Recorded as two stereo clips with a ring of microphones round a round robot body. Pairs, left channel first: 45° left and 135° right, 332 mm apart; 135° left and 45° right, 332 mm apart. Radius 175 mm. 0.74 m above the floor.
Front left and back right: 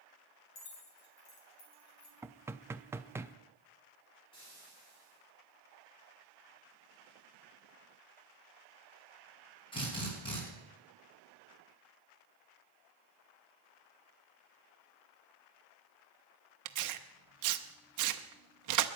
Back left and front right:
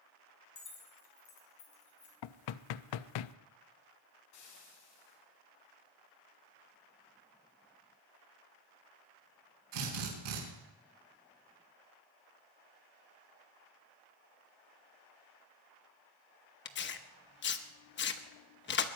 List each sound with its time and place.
0.6 s keys jangling: 65° left, 4 m
2.2 s knocking: 140° left, 0.6 m
4.3 s frying: 120° left, 8.5 m
9.7 s a drill: 30° right, 4.5 m
16.6 s tearing paper: 170° right, 0.9 m